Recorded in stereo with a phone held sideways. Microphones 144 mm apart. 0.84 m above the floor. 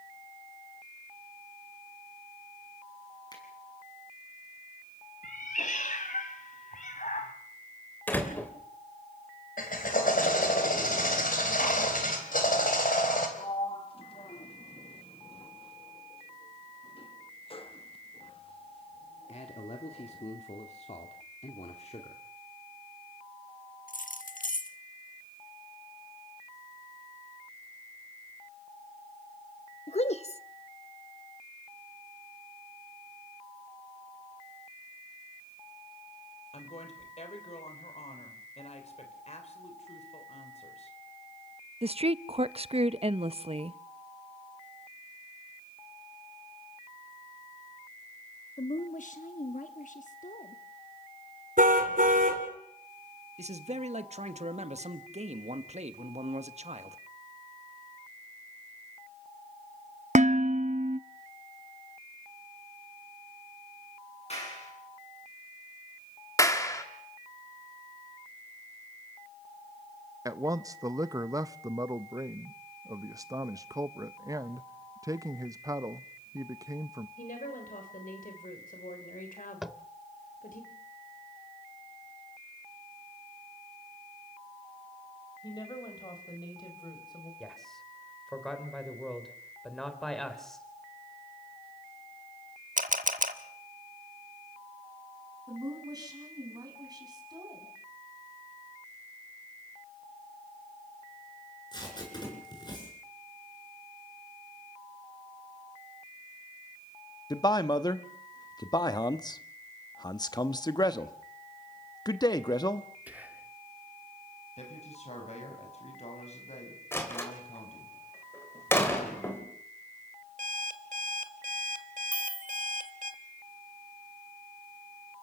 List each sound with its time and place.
3.3 s a finger snap: 30° left (ahead or behind), 6.5 m
5.2 s a cat meowing: 65° left (ahead or behind), 2.5 m
8.1 s a door slam: 15° left (ahead or behind), 3 m
9.6 s a drill: 85° left, 3.5 m
13.4 s a sliding door: 40° left (ahead or behind), 1.4 m
19.3 s a man speaking: 50° left (ahead or behind), 1.7 m
23.9 s keys jangling: 75° left (ahead or behind), 0.8 m
29.9 s a woman speaking: 50° left (ahead or behind), 0.7 m
36.5 s a woman speaking: 50° left (ahead or behind), 3.5 m
41.8 s a woman speaking: 45° right (ahead or behind), 0.5 m
48.6 s a woman speaking: 65° left (ahead or behind), 1.0 m
51.6 s a car horn: 75° right (ahead or behind), 3 m
53.4 s a man speaking: 55° right (ahead or behind), 1.2 m
60.1 s dishes clattering: 60° right (ahead or behind), 0.5 m
64.3 s a clap: 50° left (ahead or behind), 9 m
66.4 s a clap: 25° left (ahead or behind), 1.8 m
70.2 s a man speaking: 25° right (ahead or behind), 0.5 m
77.2 s a woman speaking: 80° left, 4 m
79.6 s tapping: centre (ahead or behind), 0.6 m
85.4 s a woman speaking: 30° left (ahead or behind), 4 m
87.4 s a man speaking: 5° left (ahead or behind), 3 m
92.8 s a camera shutter: 70° right (ahead or behind), 1.3 m
95.5 s a woman speaking: 30° right (ahead or behind), 6 m
101.7 s tape being pulled: 30° left (ahead or behind), 7.5 m
107.3 s a man speaking: 30° left (ahead or behind), 0.9 m
113.1 s whispering: 10° right (ahead or behind), 1.9 m
114.6 s a man speaking: 50° left (ahead or behind), 5.5 m
116.9 s a door slam: 15° left (ahead or behind), 3.5 m
120.4 s an alarm clock: 70° right (ahead or behind), 1.4 m
122.1 s a chime: 10° right (ahead or behind), 0.9 m